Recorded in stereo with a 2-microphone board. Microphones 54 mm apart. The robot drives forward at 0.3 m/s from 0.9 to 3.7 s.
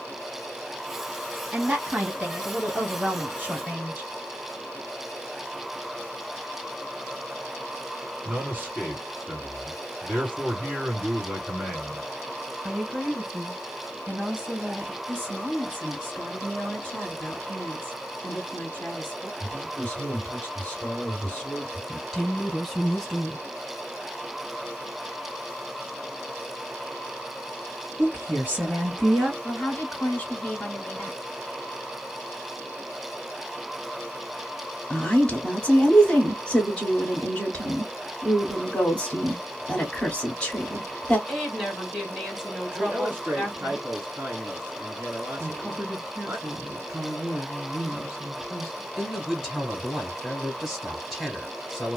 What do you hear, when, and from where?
1.5 s a woman speaking: 25° right (ahead or behind), 1.1 m
8.2 s a man speaking: 25° right (ahead or behind), 1.8 m
12.6 s a woman speaking: 20° right (ahead or behind), 1.4 m
15.1 s a woman speaking: 20° left (ahead or behind), 1.4 m
19.4 s a man speaking: 25° left (ahead or behind), 2 m
21.9 s a woman speaking: 5° left (ahead or behind), 1.1 m
28.0 s a woman speaking: 25° right (ahead or behind), 2 m
29.4 s a woman speaking: 30° left (ahead or behind), 1.2 m
34.9 s a woman speaking: 25° left (ahead or behind), 1.3 m
41.3 s a woman speaking: centre (ahead or behind), 1.5 m
42.8 s a man speaking: 25° right (ahead or behind), 1.6 m
45.4 s a woman speaking: 5° right (ahead or behind), 1.3 m
49.0 s a man speaking: centre (ahead or behind), 1.1 m